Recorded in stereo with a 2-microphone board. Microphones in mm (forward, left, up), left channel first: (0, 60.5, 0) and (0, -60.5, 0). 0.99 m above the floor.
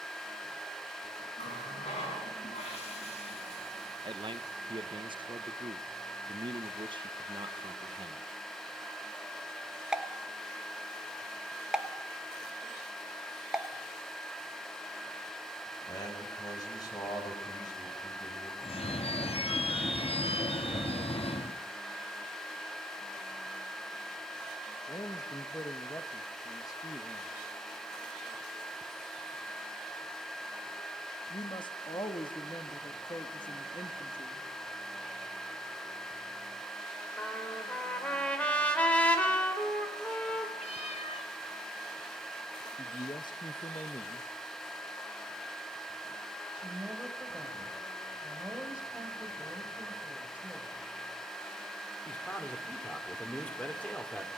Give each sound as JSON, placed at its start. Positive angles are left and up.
{"t": 1.4, "sound": "a running tap", "side_deg": 65, "distance_m": 6.5}
{"t": 4.0, "sound": "a man speaking", "side_deg": -40, "distance_m": 0.8}
{"t": 9.9, "sound": "a pop", "side_deg": -5, "distance_m": 1.1}
{"t": 15.9, "sound": "a man speaking", "side_deg": 35, "distance_m": 6.0}
{"t": 18.6, "sound": "a phone ringing", "side_deg": 50, "distance_m": 0.7}
{"t": 24.9, "sound": "a man speaking", "side_deg": 30, "distance_m": 1.2}
{"t": 31.3, "sound": "a woman speaking", "side_deg": 40, "distance_m": 1.6}
{"t": 37.2, "sound": "a trumpet", "side_deg": 10, "distance_m": 2.0}
{"t": 40.6, "sound": "a cat meowing", "side_deg": 65, "distance_m": 1.0}
{"t": 42.8, "sound": "a man speaking", "side_deg": 35, "distance_m": 0.9}
{"t": 46.5, "sound": "a woman speaking", "side_deg": -10, "distance_m": 4.5}
{"t": 52.0, "sound": "a man speaking", "side_deg": 10, "distance_m": 2.5}